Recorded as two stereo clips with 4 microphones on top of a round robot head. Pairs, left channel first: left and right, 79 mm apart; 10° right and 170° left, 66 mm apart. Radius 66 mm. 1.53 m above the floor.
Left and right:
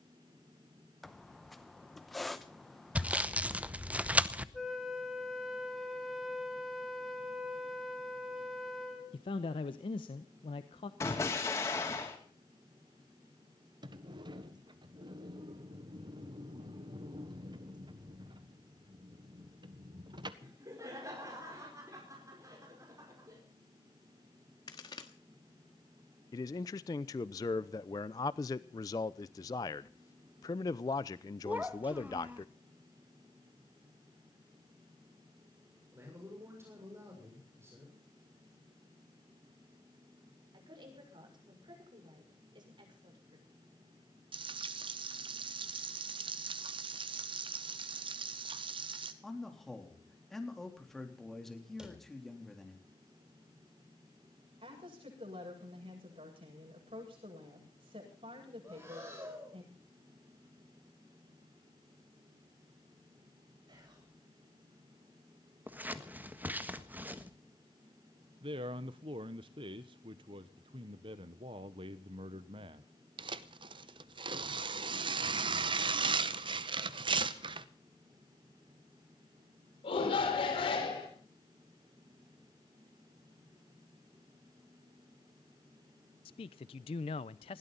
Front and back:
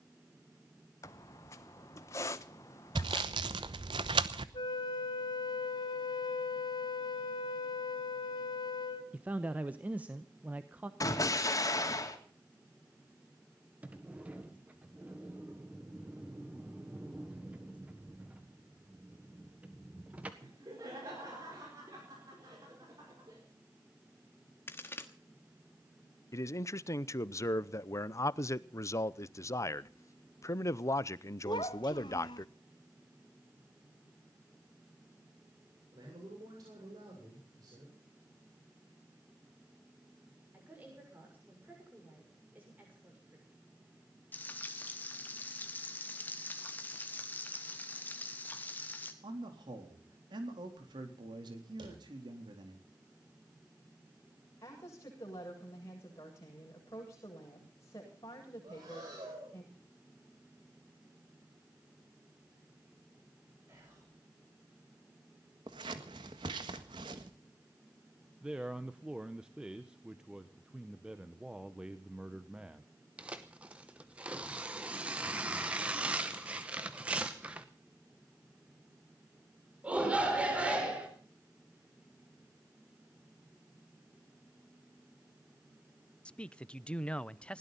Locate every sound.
1.0 s a squeak: straight ahead, 0.6 m
3.0 s sawing: 160° right, 0.7 m
4.5 s a flute: straight ahead, 2 m
9.1 s a man speaking: 105° left, 0.9 m
11.0 s an explosion: 30° left, 3 m
13.8 s a sliding door: 115° right, 1.5 m
20.4 s laughter: 140° right, 4.5 m
24.7 s a crack: 40° left, 1.2 m
26.3 s a man speaking: 35° left, 0.7 m
31.4 s a child speaking: 15° right, 1.0 m
35.9 s a man speaking: 150° right, 7 m
40.5 s a woman speaking: 120° right, 7 m
44.3 s frying: 75° right, 1.4 m
49.2 s a man speaking: 175° left, 3.5 m
51.8 s a drawer: 170° right, 3.5 m
54.6 s a woman speaking: 65° right, 8 m
58.6 s breathing: 150° right, 7.5 m
63.7 s whispering: 125° right, 8 m
65.7 s scissors: 160° right, 1.4 m
68.4 s a man speaking: 105° right, 0.8 m
73.2 s tearing paper: 110° right, 0.9 m
79.8 s a shout: 100° left, 5 m
86.2 s a man speaking: 65° left, 0.7 m